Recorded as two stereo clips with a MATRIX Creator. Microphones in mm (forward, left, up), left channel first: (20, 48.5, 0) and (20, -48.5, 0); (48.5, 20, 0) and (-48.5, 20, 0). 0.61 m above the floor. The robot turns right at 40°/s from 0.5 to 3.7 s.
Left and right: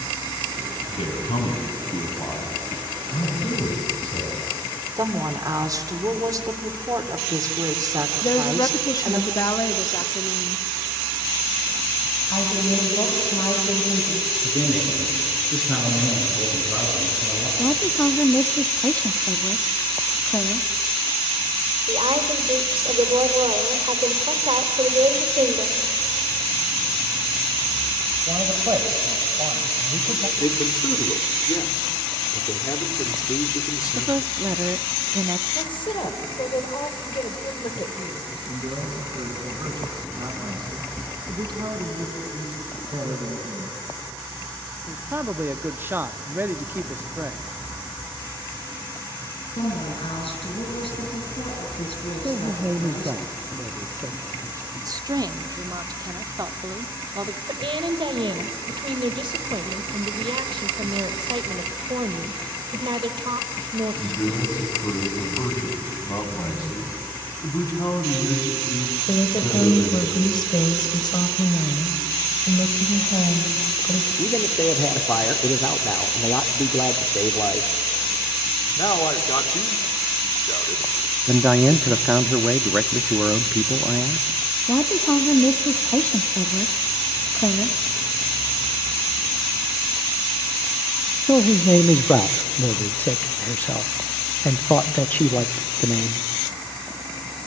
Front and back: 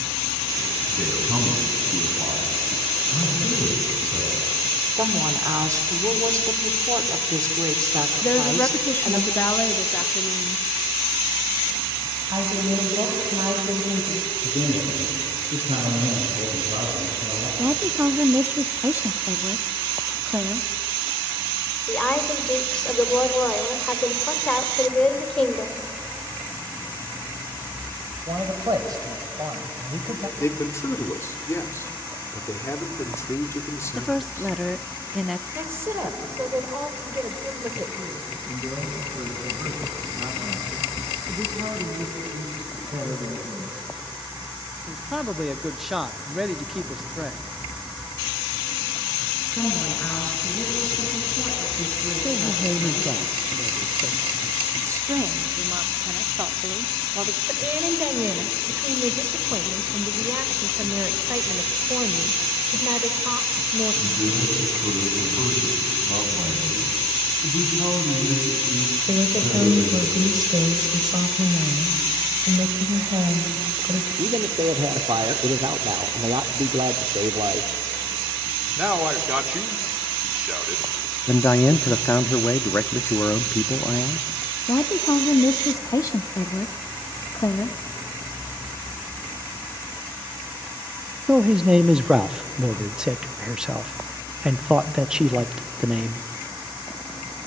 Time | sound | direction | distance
0.9 | a man speaking | 85° left | 5 m
3.1 | a man speaking | 60° left | 6 m
5.0 | a woman speaking | 130° right | 2 m
8.2 | a woman speaking | 55° left | 1.2 m
12.3 | a woman speaking | 130° left | 4 m
14.4 | a man speaking | straight behind | 7.5 m
17.6 | a woman speaking | 150° left | 0.8 m
21.9 | a woman speaking | 85° right | 2 m
28.3 | a man speaking | 135° right | 3.5 m
30.4 | a man speaking | 55° left | 1.6 m
34.0 | a woman speaking | 95° right | 0.6 m
35.5 | a woman speaking | 115° left | 2.5 m
38.5 | a man speaking | 130° right | 5 m
44.9 | a man speaking | 95° right | 0.5 m
49.5 | a woman speaking | 75° left | 7 m
52.2 | a man speaking | 90° right | 0.8 m
54.8 | a woman speaking | 125° right | 1.0 m
57.5 | a woman speaking | 115° right | 2 m
64.0 | a man speaking | 145° left | 5 m
69.0 | a woman speaking | 130° left | 3 m
74.2 | a man speaking | 155° left | 1.1 m
78.8 | a man speaking | 105° left | 1.7 m
81.3 | a man speaking | 15° right | 0.6 m
84.7 | a woman speaking | 30° left | 0.8 m
91.3 | a man speaking | 110° left | 0.5 m